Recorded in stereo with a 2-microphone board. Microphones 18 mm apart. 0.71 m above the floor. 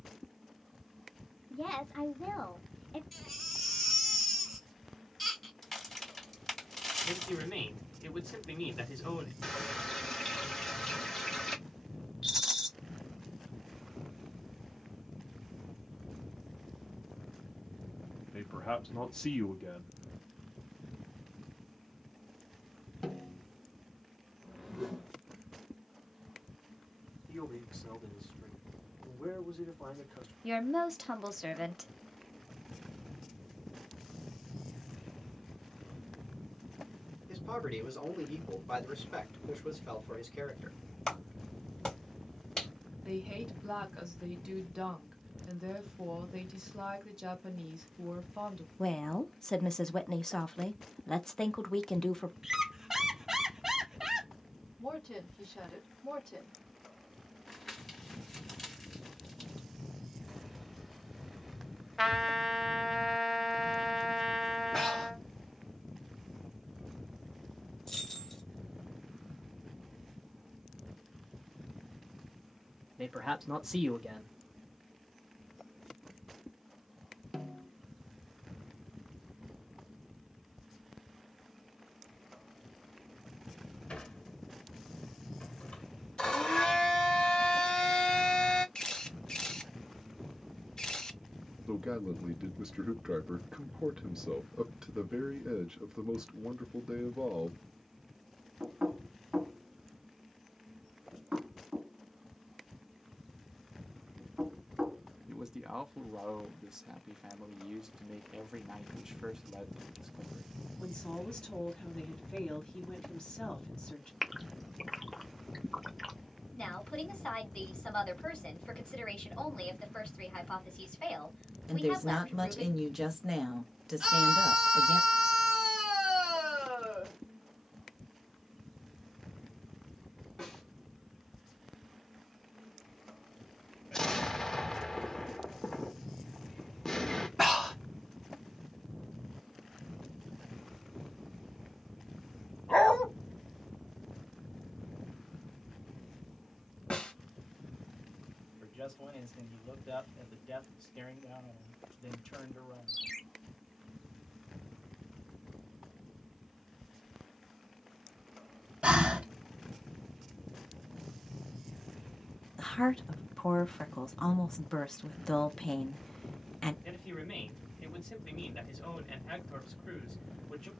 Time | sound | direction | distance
1.5 | a woman speaking | 15° left (ahead or behind) | 1.0 m
3.1 | a baby crying | 10° left (ahead or behind) | 1.6 m
5.6 | a crack | 20° left (ahead or behind) | 1.9 m
7.1 | a man speaking | 45° left (ahead or behind) | 2 m
9.4 | a running tap | 35° left (ahead or behind) | 1.3 m
12.2 | a rattle | 25° right (ahead or behind) | 0.9 m
18.3 | a man speaking | 35° left (ahead or behind) | 0.5 m
23.0 | a snare drum | 10° left (ahead or behind) | 1.5 m
24.4 | a whoosh | 10° right (ahead or behind) | 0.6 m
27.3 | a man speaking | 35° left (ahead or behind) | 1.6 m
30.4 | a woman speaking | 5° right (ahead or behind) | 0.6 m
37.3 | a man speaking | 15° left (ahead or behind) | 2 m
41.1 | a clap | 50° left (ahead or behind) | 1.7 m
43.0 | a woman speaking | 30° right (ahead or behind) | 0.9 m
48.8 | a woman speaking | 30° left (ahead or behind) | 0.5 m
52.4 | a squeak | 30° right (ahead or behind) | 0.6 m
54.8 | a woman speaking | 35° left (ahead or behind) | 1.3 m
57.5 | crumpling | 20° left (ahead or behind) | 1.8 m
60.3 | keys jangling | 5° right (ahead or behind) | 0.8 m
62.0 | a trumpet | 5° right (ahead or behind) | 0.5 m
64.7 | breathing | 20° left (ahead or behind) | 1.3 m
67.9 | keys jangling | 25° left (ahead or behind) | 0.7 m
73.0 | a man speaking | 15° right (ahead or behind) | 0.5 m
77.3 | a snare drum | 10° left (ahead or behind) | 0.5 m
83.9 | a sliding door | 75° left (ahead or behind) | 0.9 m
86.2 | a blender | 50° left (ahead or behind) | 1.5 m
88.8 | a camera shutter | 40° left (ahead or behind) | 0.6 m
91.7 | a man speaking | 25° right (ahead or behind) | 0.6 m
98.6 | knocking | 60° right (ahead or behind) | 1.4 m
105.3 | a man speaking | 20° right (ahead or behind) | 0.5 m
110.8 | a woman speaking | 50° left (ahead or behind) | 1.5 m
114.2 | a gasp | centre (ahead or behind) | 0.5 m
116.5 | a woman speaking | 60° left (ahead or behind) | 1.8 m
121.7 | a woman speaking | 15° right (ahead or behind) | 0.5 m
124.0 | a scream | 40° right (ahead or behind) | 1.4 m
130.4 | a snare drum | 30° left (ahead or behind) | 1.6 m
133.9 | an explosion | 25° left (ahead or behind) | 0.5 m
137.4 | breathing | 5° left (ahead or behind) | 1.8 m
142.7 | a dog barking | 65° left (ahead or behind) | 1.3 m
146.9 | a snare drum | 70° left (ahead or behind) | 0.8 m
148.6 | a man speaking | 40° left (ahead or behind) | 1.8 m
152.9 | a ringtone | 30° left (ahead or behind) | 0.6 m
158.8 | breathing | 70° right (ahead or behind) | 0.6 m
162.6 | a woman speaking | 30° left (ahead or behind) | 0.5 m
166.8 | a man speaking | 25° left (ahead or behind) | 1.9 m